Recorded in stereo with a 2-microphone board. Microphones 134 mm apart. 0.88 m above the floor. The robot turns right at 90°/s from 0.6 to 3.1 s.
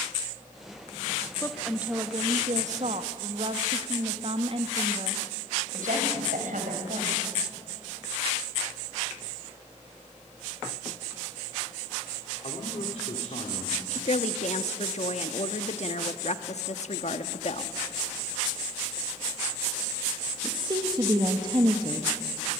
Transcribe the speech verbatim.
Cook until a grain feels soft and rub between the thumb and finger. Billy danced for joy and ordered the dinner with reckless disregard of the bell. It seems to be alternative.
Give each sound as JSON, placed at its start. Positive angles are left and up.
{"t": 1.4, "sound": "a woman speaking", "azimuth_deg": 155, "distance_m": 1.2}
{"t": 5.7, "sound": "a woman speaking", "side_deg": -75, "distance_m": 5.5}
{"t": 12.4, "sound": "a man speaking", "side_deg": 55, "distance_m": 2.5}
{"t": 13.9, "sound": "a woman speaking", "side_deg": 55, "distance_m": 1.1}
{"t": 20.4, "sound": "a woman speaking", "side_deg": -35, "distance_m": 1.5}